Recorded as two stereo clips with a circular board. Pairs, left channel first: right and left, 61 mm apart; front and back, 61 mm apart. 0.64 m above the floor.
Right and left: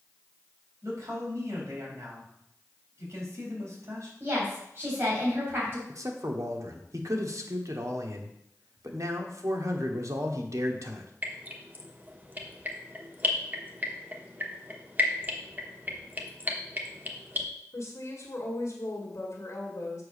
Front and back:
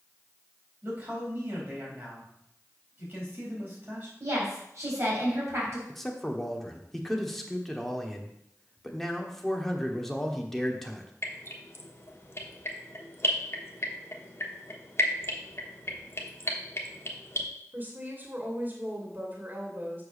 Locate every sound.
0.8 s a man speaking: 125° left, 3.5 m
4.2 s a woman speaking: 140° left, 4 m
5.9 s a man speaking: 85° left, 1.3 m
11.2 s dripping: 35° left, 1.1 m
17.7 s a woman speaking: 125° right, 1.9 m